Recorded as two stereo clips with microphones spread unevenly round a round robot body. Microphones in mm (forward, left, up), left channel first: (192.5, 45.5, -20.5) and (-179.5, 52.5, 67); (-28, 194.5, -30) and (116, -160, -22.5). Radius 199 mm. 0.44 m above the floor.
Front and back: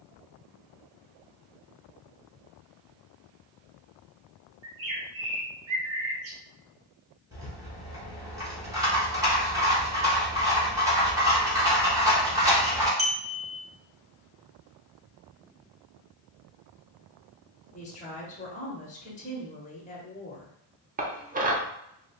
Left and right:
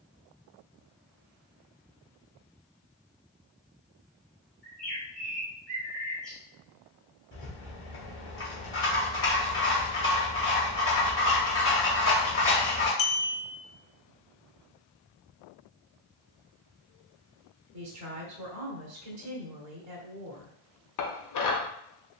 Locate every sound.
4.6 s a bird: 160° right, 1.1 m
7.3 s a rattle: 85° left, 1.3 m
13.0 s a clink: 100° left, 0.7 m
17.7 s a woman speaking: 45° right, 0.9 m
21.0 s dishes clattering: 105° left, 0.6 m